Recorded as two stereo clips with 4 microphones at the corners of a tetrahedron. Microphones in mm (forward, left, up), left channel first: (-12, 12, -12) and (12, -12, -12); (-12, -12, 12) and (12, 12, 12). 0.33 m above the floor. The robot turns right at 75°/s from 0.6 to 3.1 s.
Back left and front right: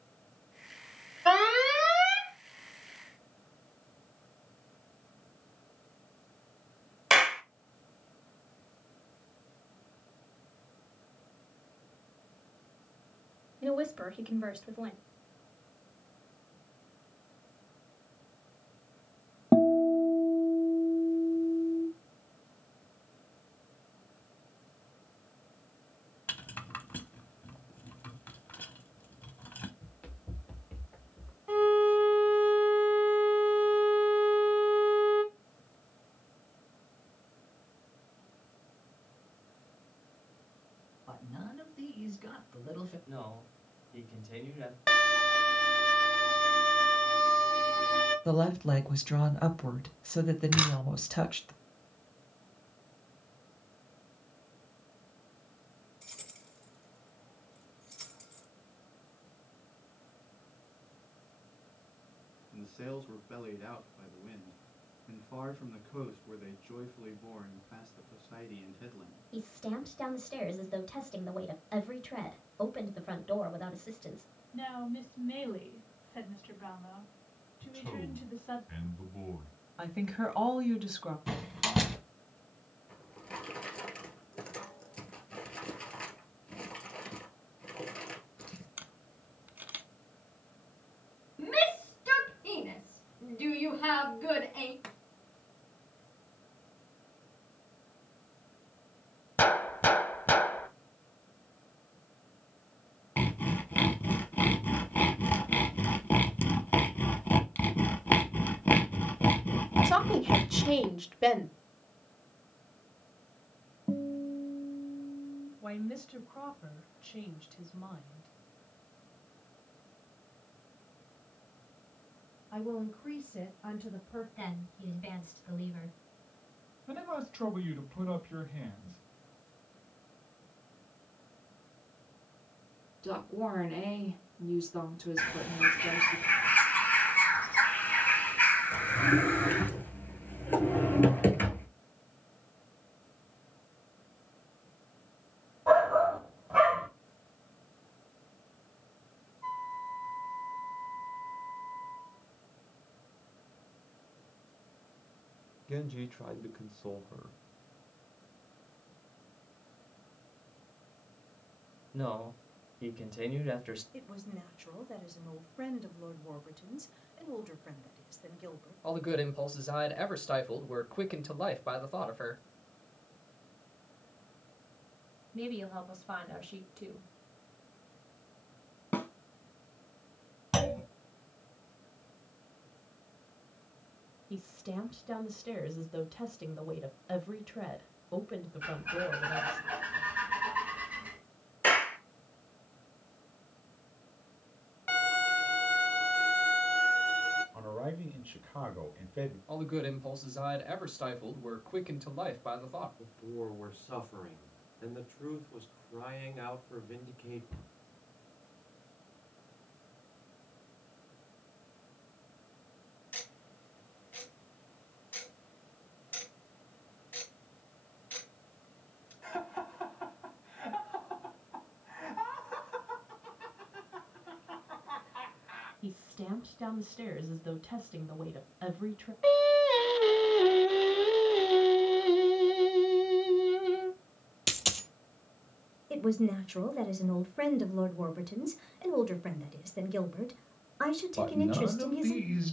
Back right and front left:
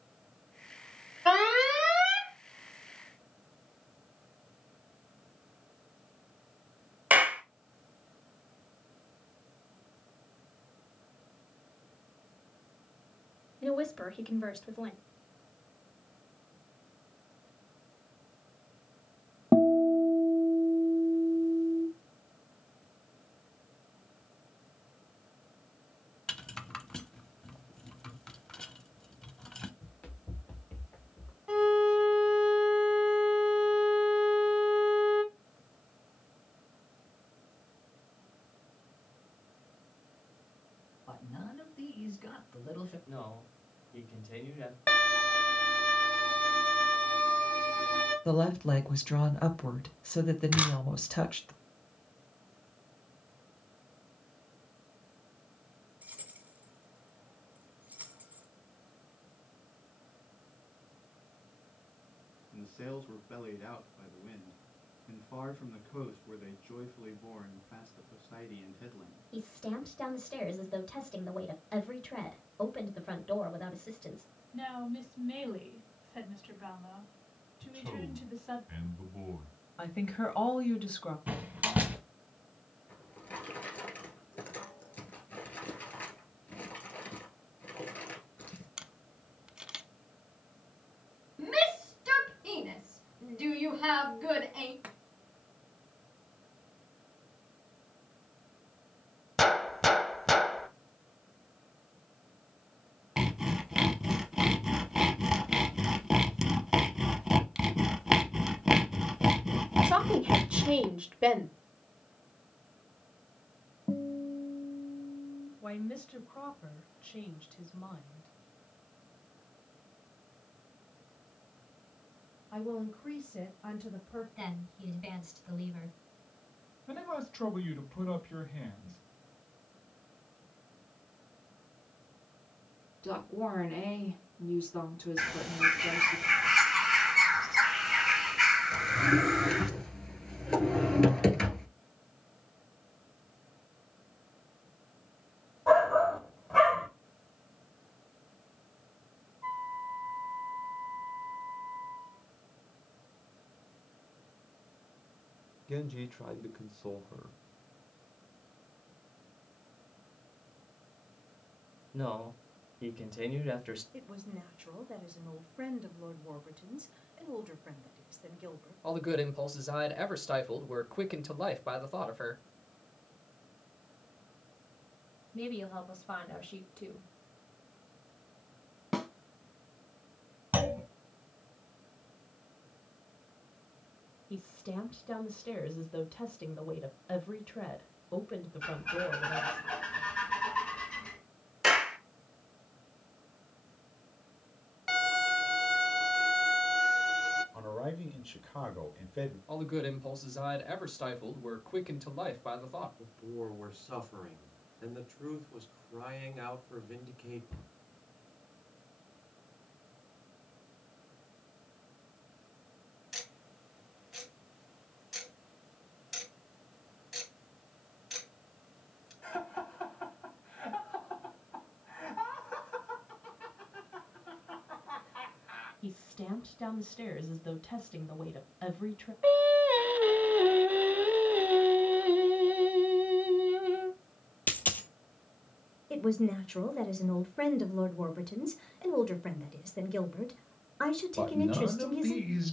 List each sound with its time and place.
1.2 s an alarm: 15° right, 1.4 m; by 2.3 s 65° left, 1.4 m
7.1 s a clap: 40° left, 1.3 m
13.6 s a woman speaking: 75° right, 1.2 m
19.5 s a guitar: 55° left, 0.6 m
26.3 s a rattle: 155° left, 0.6 m
29.8 s running footsteps: 175° right, 1.2 m; by 31.4 s 145° right, 1.6 m
31.5 s a violin: 10° right, 0.7 m
41.1 s a man speaking: 150° right, 3.5 m
43.1 s a man speaking: 135° right, 2 m
44.9 s a violin: 160° right, 1.2 m
48.2 s a woman speaking: 170° right, 1.1 m
50.5 s a camera shutter: 5° left, 0.8 m
56.0 s keys jangling: 65° left, 2 m
62.5 s a man speaking: 150° right, 3 m
69.3 s a woman speaking: 165° right, 1.7 m
74.5 s a woman speaking: 130° left, 3 m
77.6 s a man speaking: 75° left, 2.5 m
79.8 s a woman speaking: 110° right, 1.5 m
81.3 s a door slam: 40° left, 1.7 m
82.9 s a drawer: 160° right, 1.6 m
88.8 s a camera shutter: 20° right, 0.5 m
91.4 s a shout: 110° left, 2.5 m
94.8 s chopping: 75° left, 1.2 m
99.4 s a gunshot: 145° left, 0.6 m
103.2 s sawing: 120° left, 0.8 m
109.8 s a woman speaking: 35° left, 1.1 m
113.9 s a guitar: 135° right, 0.8 m
115.6 s a woman speaking: 160° right, 1.6 m
122.5 s a woman speaking: 170° left, 1.6 m
124.4 s a woman speaking: 130° left, 4 m
126.9 s a man speaking: 95° right, 1.1 m
133.0 s a woman speaking: 160° right, 3.5 m
135.2 s a bird: 130° left, 1.0 m
138.7 s a drawer: 155° left, 1.3 m
145.7 s a shout: 60° right, 1.5 m
149.4 s a flute: 60° left, 2.5 m
155.7 s a man speaking: 170° left, 0.8 m
161.9 s a man speaking: 5° right, 1.0 m
163.9 s a woman speaking: 40° left, 1.0 m
168.8 s a man speaking: 130° left, 1.0 m
175.3 s a woman speaking: 120° right, 1.6 m
178.9 s a snare drum: 135° left, 0.7 m
180.5 s a clunk: 45° left, 1.7 m
184.3 s a woman speaking: 135° right, 1.0 m
188.6 s a squeak: 85° right, 2.5 m
191.6 s a clap: 130° left, 3 m
194.9 s a violin: 145° left, 1.0 m
197.5 s a man speaking: 40° right, 1.1 m
199.5 s a man speaking: 70° right, 1.2 m
203.0 s a man speaking: 145° left, 3 m
207.5 s a cupboard door: 110° right, 2.5 m
213.1 s ticking: 135° left, 2.5 m
219.2 s laughter: 165° right, 2 m
225.8 s a woman speaking: 90° right, 2 m
229.2 s singing: 50° left, 0.9 m
234.5 s a dropped coin: 135° right, 0.7 m
235.9 s a woman speaking: 115° right, 0.9 m
241.2 s a man speaking: 140° left, 1.3 m